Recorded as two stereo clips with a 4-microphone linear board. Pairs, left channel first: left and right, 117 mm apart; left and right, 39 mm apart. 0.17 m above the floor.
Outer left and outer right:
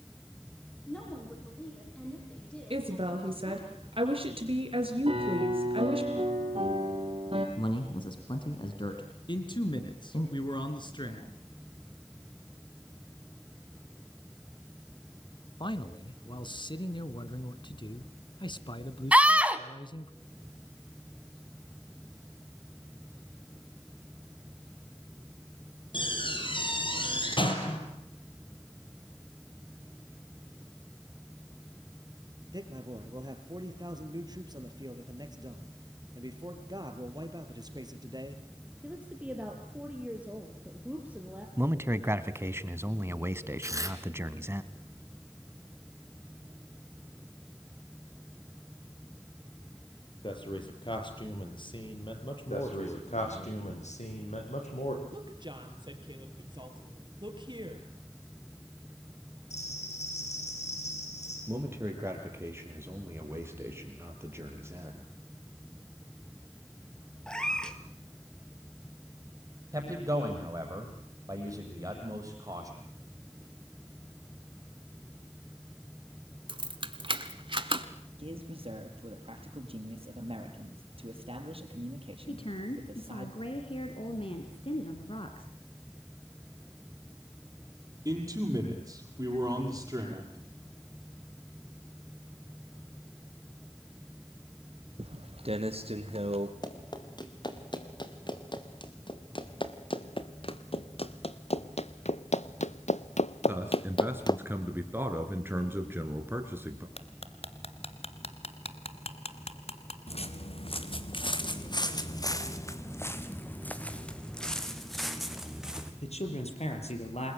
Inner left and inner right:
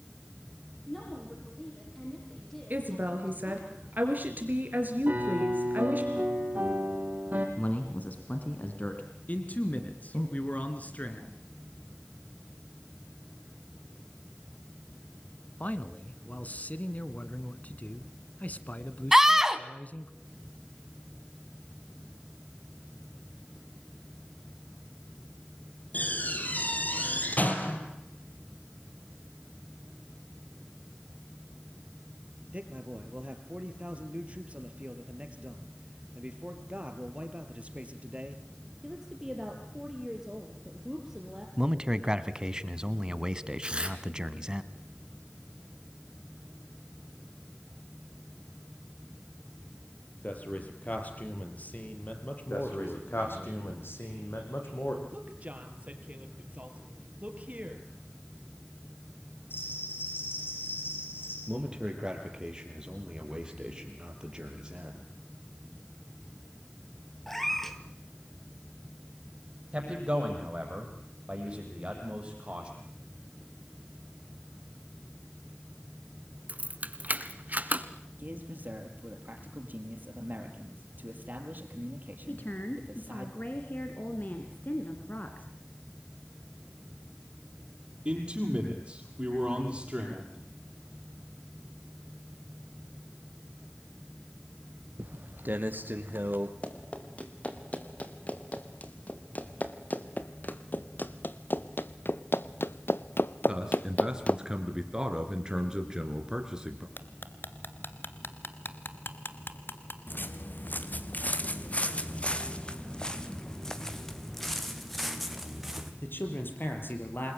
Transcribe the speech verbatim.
No one would believe it, and if they did... Isabel, he said, I wish it to be as you please. I wish... Money was as plenty as dirt. In two minutes, In we were on the Strand. Finally, while sitting there wondering what to do, I spied a blue ah! rising. Dick, my boy, we'll have forty thousand new troops on the field at the next zone. And before God will wipe out the disgrace of today. He looks to be about forty years old, but whoops and left. Momentary gratification is only a way station, not the journey's end. Accessories of costume and the scene meant much more. Accessories of costume and the scene meant much more. Look, John, said Caleb exultant. Look here. Momentary gratification is only a way station, not the journey's end. Kept it going, however, by using the utmost caution. He is reserved for the practical genius of Americans to establish a communication. He turned and saw a gray-haired old man extended on the rocks. In two minutes, we were on the Strand. Denniston Hill. Thus, investments come to be thought of in terms of general purchasing. The children's parents either laugh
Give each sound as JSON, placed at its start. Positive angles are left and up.
{"t": 0.9, "sound": "a woman speaking", "side_deg": 10, "distance_m": 7.5}
{"t": 2.7, "sound": "a woman speaking", "side_deg": -50, "distance_m": 3.0}
{"t": 5.1, "sound": "a piano", "side_deg": -50, "distance_m": 4.5}
{"t": 7.6, "sound": "a man speaking", "side_deg": 45, "distance_m": 2.0}
{"t": 9.3, "sound": "a man speaking", "side_deg": 45, "distance_m": 2.5}
{"t": 15.6, "sound": "a man speaking", "side_deg": 45, "distance_m": 1.5}
{"t": 19.1, "sound": "a scream", "side_deg": -10, "distance_m": 1.0}
{"t": 25.9, "sound": "a door slam", "side_deg": 45, "distance_m": 3.5}
{"t": 32.5, "sound": "a man speaking", "side_deg": -35, "distance_m": 3.0}
{"t": 38.8, "sound": "a woman speaking", "side_deg": -10, "distance_m": 3.5}
{"t": 41.6, "sound": "a man speaking", "side_deg": -20, "distance_m": 1.1}
{"t": 43.6, "sound": "tearing paper", "side_deg": -30, "distance_m": 2.0}
{"t": 50.2, "sound": "a man speaking", "side_deg": 45, "distance_m": 4.0}
{"t": 52.5, "sound": "a man speaking", "side_deg": 80, "distance_m": 7.0}
{"t": 55.1, "sound": "a woman speaking", "side_deg": -40, "distance_m": 4.5}
{"t": 59.5, "sound": "a bell", "side_deg": 70, "distance_m": 8.5}
{"t": 61.5, "sound": "a man speaking", "side_deg": -20, "distance_m": 5.0}
{"t": 67.3, "sound": "a cat meowing", "side_deg": 5, "distance_m": 1.7}
{"t": 69.7, "sound": "a man speaking", "side_deg": -30, "distance_m": 7.0}
{"t": 76.5, "sound": "keys jangling", "side_deg": -45, "distance_m": 1.3}
{"t": 78.2, "sound": "a man speaking", "side_deg": -55, "distance_m": 4.5}
{"t": 82.3, "sound": "a woman speaking", "side_deg": 50, "distance_m": 2.0}
{"t": 88.0, "sound": "a man speaking", "side_deg": -25, "distance_m": 6.0}
{"t": 95.0, "sound": "footsteps", "side_deg": -55, "distance_m": 2.0}
{"t": 96.6, "sound": "running footsteps", "side_deg": 35, "distance_m": 4.0}
{"t": 103.5, "sound": "a man speaking", "side_deg": -20, "distance_m": 2.5}
{"t": 107.0, "sound": "cutlery clinking", "side_deg": 65, "distance_m": 1.4}
{"t": 110.1, "sound": "footsteps", "side_deg": 60, "distance_m": 2.5}
{"t": 116.0, "sound": "a man speaking", "side_deg": 65, "distance_m": 5.0}